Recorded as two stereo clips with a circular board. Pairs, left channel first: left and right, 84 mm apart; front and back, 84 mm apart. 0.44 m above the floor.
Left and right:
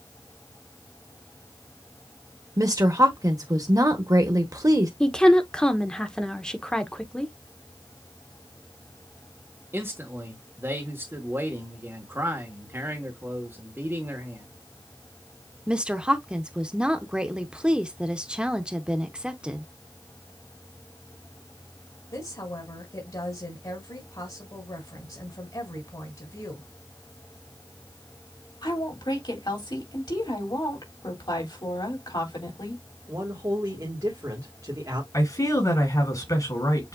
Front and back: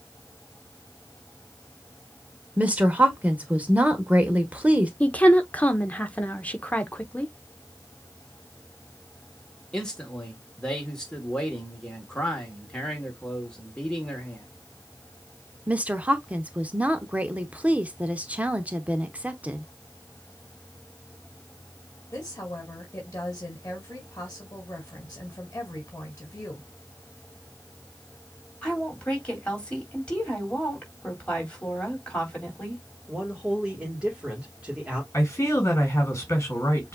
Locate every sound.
2.6 s a woman speaking: 115° right, 1.0 m
5.0 s a woman speaking: 30° left, 0.8 m
9.7 s a man speaking: 75° right, 1.4 m
15.7 s a woman speaking: 145° right, 0.7 m
22.1 s a woman speaking: 60° left, 2.5 m
28.6 s a woman speaking: 75° left, 3 m
33.1 s a man speaking: 110° right, 1.8 m
35.1 s a man speaking: 55° left, 3 m